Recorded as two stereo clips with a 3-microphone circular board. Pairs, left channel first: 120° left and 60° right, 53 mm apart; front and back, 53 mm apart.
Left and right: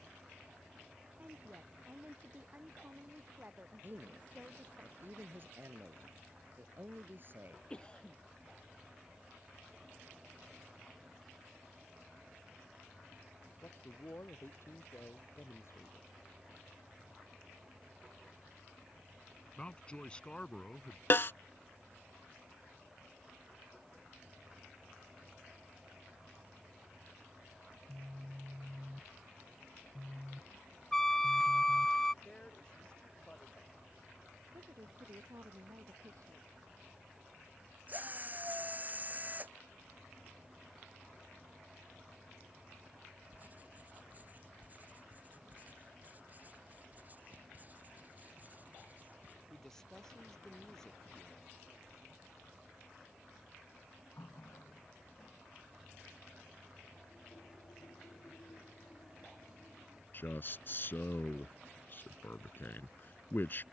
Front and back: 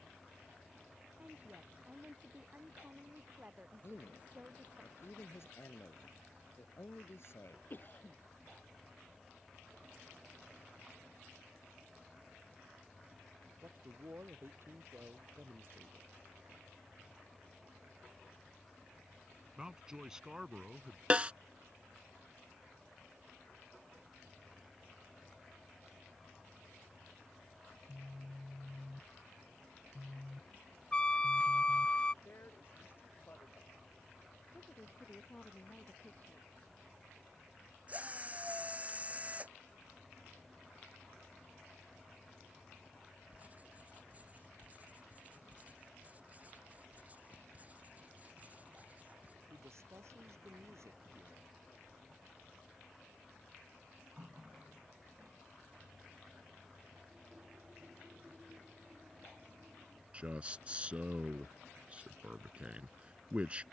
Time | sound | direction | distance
1.2 | a woman speaking | 120° right | ?
3.8 | a man speaking | 20° right | ?
7.7 | a cough | 50° left | ?
13.6 | a man speaking | 145° left | ?
19.6 | a man speaking | 130° left | ?
21.1 | a snare drum | 125° left | ?
27.7 | a phone buzzing | 55° left | ?
30.9 | a trumpet | 50° left | ?
32.2 | a woman speaking | 45° left | ?
34.5 | a woman speaking | 60° right | ?
37.9 | a drill | 115° right | ?
43.3 | writing | 120° right | ?
49.5 | a man speaking | 160° right | ?
54.2 | a running tap | 120° left | ?
60.1 | a man speaking | 125° left | ?